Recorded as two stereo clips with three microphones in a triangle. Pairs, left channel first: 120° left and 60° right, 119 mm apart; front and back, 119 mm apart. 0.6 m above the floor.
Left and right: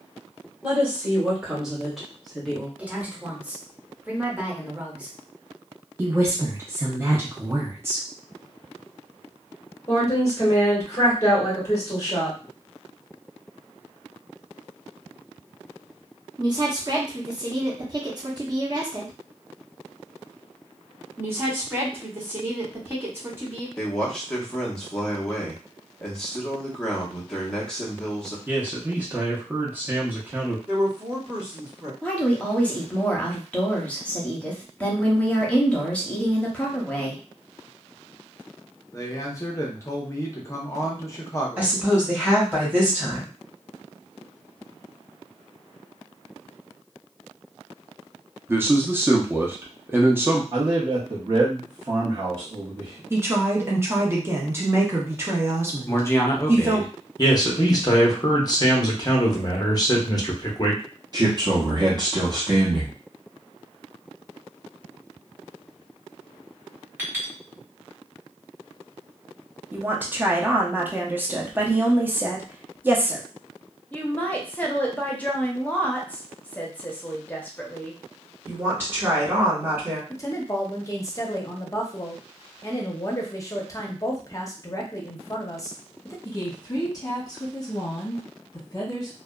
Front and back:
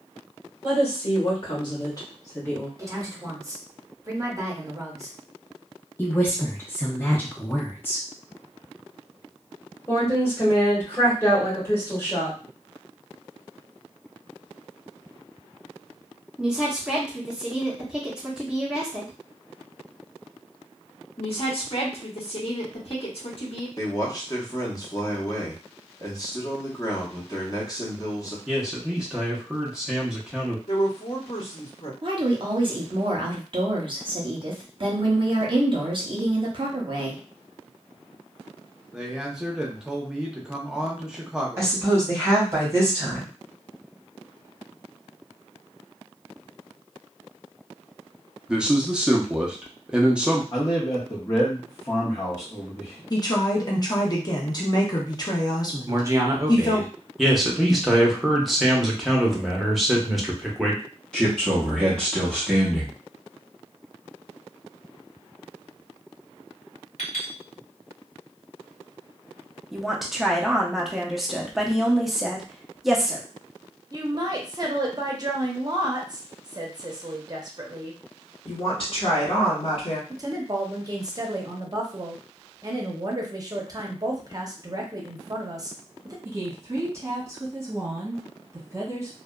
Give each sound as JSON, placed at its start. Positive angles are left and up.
{"t": 0.6, "sound": "a woman speaking", "azimuth_deg": 20, "distance_m": 1.7}
{"t": 2.8, "sound": "a woman speaking", "azimuth_deg": -135, "distance_m": 0.9}
{"t": 6.0, "sound": "a woman speaking", "azimuth_deg": -35, "distance_m": 0.6}
{"t": 9.9, "sound": "a woman speaking", "azimuth_deg": 60, "distance_m": 1.3}
{"t": 16.4, "sound": "a woman speaking", "azimuth_deg": -100, "distance_m": 0.8}
{"t": 21.2, "sound": "a woman speaking", "azimuth_deg": 5, "distance_m": 1.1}
{"t": 23.8, "sound": "a man speaking", "azimuth_deg": 40, "distance_m": 0.9}
{"t": 28.5, "sound": "a man speaking", "azimuth_deg": -105, "distance_m": 0.6}
{"t": 30.7, "sound": "a woman speaking", "azimuth_deg": 10, "distance_m": 1.2}
{"t": 32.0, "sound": "a woman speaking", "azimuth_deg": -165, "distance_m": 0.8}
{"t": 38.9, "sound": "a man speaking", "azimuth_deg": 100, "distance_m": 0.7}
{"t": 41.6, "sound": "a woman speaking", "azimuth_deg": -135, "distance_m": 1.4}
{"t": 48.5, "sound": "a man speaking", "azimuth_deg": -110, "distance_m": 0.6}
{"t": 50.5, "sound": "a man speaking", "azimuth_deg": -40, "distance_m": 0.7}
{"t": 53.1, "sound": "a woman speaking", "azimuth_deg": -10, "distance_m": 0.7}
{"t": 55.9, "sound": "a man speaking", "azimuth_deg": 160, "distance_m": 0.6}
{"t": 57.2, "sound": "a man speaking", "azimuth_deg": 90, "distance_m": 0.7}
{"t": 61.1, "sound": "a man speaking", "azimuth_deg": -80, "distance_m": 0.7}
{"t": 67.0, "sound": "a clink", "azimuth_deg": 15, "distance_m": 1.4}
{"t": 69.7, "sound": "a woman speaking", "azimuth_deg": -95, "distance_m": 0.5}
{"t": 73.9, "sound": "a woman speaking", "azimuth_deg": -175, "distance_m": 0.7}
{"t": 78.5, "sound": "a woman speaking", "azimuth_deg": 5, "distance_m": 1.7}
{"t": 80.1, "sound": "a woman speaking", "azimuth_deg": 155, "distance_m": 0.6}
{"t": 86.2, "sound": "a woman speaking", "azimuth_deg": 135, "distance_m": 1.0}